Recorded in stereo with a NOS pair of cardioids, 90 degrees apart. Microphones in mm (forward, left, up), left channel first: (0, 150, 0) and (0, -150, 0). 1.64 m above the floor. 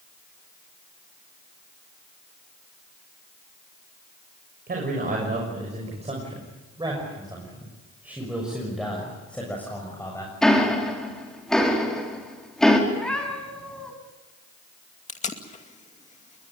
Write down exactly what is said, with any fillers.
Katerina Ivanovna is in consumption, rapid consumption. She will soon die, said Raskolnikov after.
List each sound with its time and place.
4.7 s a man speaking: 35° right, 6 m; by 10.3 s 10° left, 7 m
10.4 s ticking: straight ahead, 4 m
12.9 s a cat meowing: 5° left, 6 m
15.1 s tape being pulled: 25° left, 2.5 m